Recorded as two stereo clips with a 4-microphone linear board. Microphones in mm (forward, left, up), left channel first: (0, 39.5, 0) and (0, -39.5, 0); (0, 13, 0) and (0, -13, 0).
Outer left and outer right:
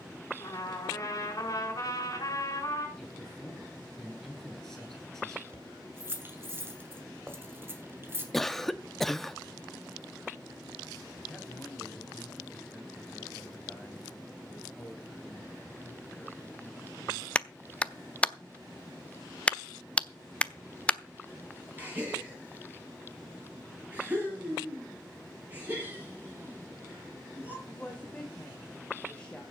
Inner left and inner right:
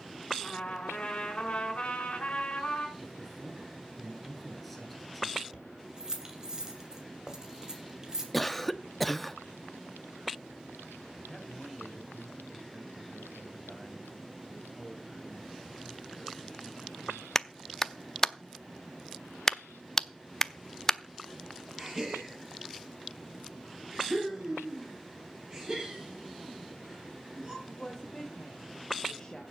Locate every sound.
0.4 s a trumpet: 45° left (ahead or behind), 4 m
3.0 s a man speaking: 5° left (ahead or behind), 7 m
5.5 s keys jangling: 30° right (ahead or behind), 2 m
8.3 s a cough: 5° left (ahead or behind), 0.7 m
11.2 s a man speaking: 10° left (ahead or behind), 4 m
17.4 s a clap: 15° left (ahead or behind), 0.6 m
21.8 s a gasp: 20° right (ahead or behind), 7.5 m
27.7 s a woman speaking: 10° left (ahead or behind), 2 m